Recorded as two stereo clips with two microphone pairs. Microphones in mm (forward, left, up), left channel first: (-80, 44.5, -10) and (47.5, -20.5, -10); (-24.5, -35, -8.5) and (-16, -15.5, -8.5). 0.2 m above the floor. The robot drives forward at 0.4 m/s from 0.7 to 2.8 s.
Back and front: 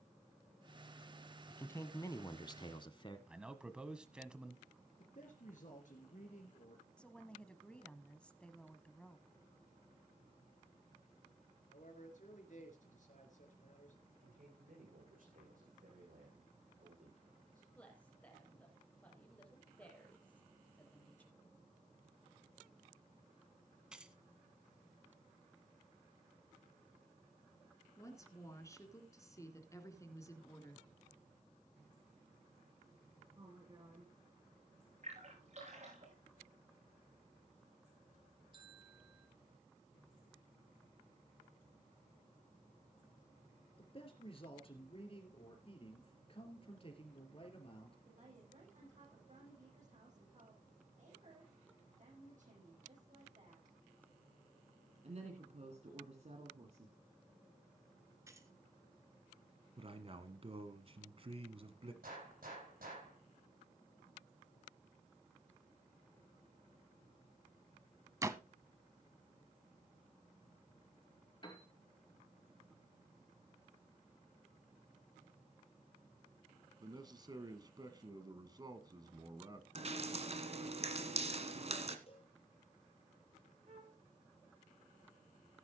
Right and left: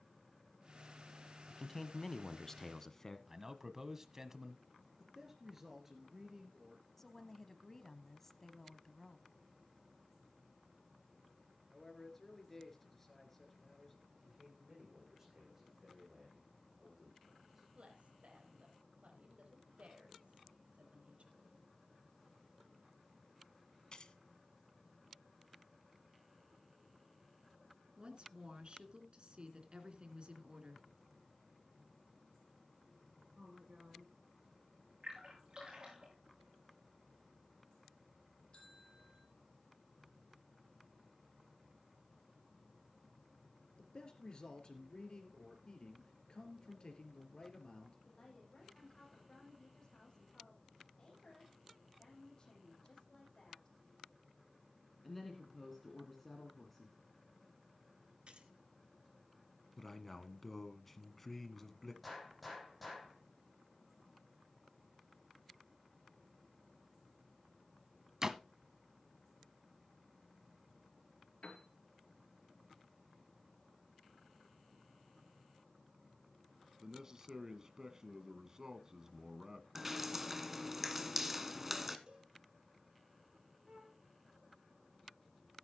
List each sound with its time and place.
1.5 s a man speaking: 165° right, 1.0 m; by 3.2 s 175° right, 1.3 m
3.3 s a man speaking: 45° left, 1.1 m
5.0 s a man speaking: 135° left, 2.5 m
7.0 s a woman speaking: 145° right, 1.0 m
11.7 s a man speaking: 170° left, 3.5 m
14.1 s a man speaking: 10° right, 8 m
17.8 s a woman speaking: 75° left, 5.5 m
23.9 s keys jangling: 110° right, 1.3 m
28.0 s a woman speaking: 90° left, 2.5 m
33.4 s a woman speaking: 25° left, 2.5 m
35.0 s a splash: 10° left, 6.5 m
38.5 s a bell: 80° right, 6.5 m
43.8 s a man speaking: 160° right, 3.5 m
48.0 s a woman speaking: 60° right, 7.5 m
55.0 s a woman speaking: 35° right, 2 m
58.3 s keys jangling: 40° left, 1.6 m
59.8 s a man speaking: 45° right, 1.3 m
62.0 s a gunshot: 30° right, 8 m
68.2 s a door slam: 20° left, 0.7 m
71.4 s a piano: 155° right, 3 m
76.8 s a man speaking: 15° left, 1.5 m
79.8 s dripping: 10° right, 1.3 m
82.1 s a cowbell: 110° left, 5 m
83.7 s a flute: 15° left, 2 m